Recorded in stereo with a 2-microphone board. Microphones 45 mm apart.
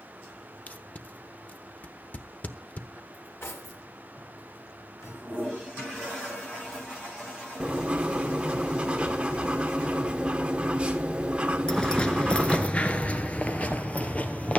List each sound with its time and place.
0.7 s tape being pulled: 35° left (ahead or behind), 1.0 m
3.1 s cutlery clinking: 65° left (ahead or behind), 2.5 m
7.6 s writing: 20° right (ahead or behind), 1.6 m
11.7 s footsteps: 15° left (ahead or behind), 1.1 m; by 14.6 s 30° left (ahead or behind), 2 m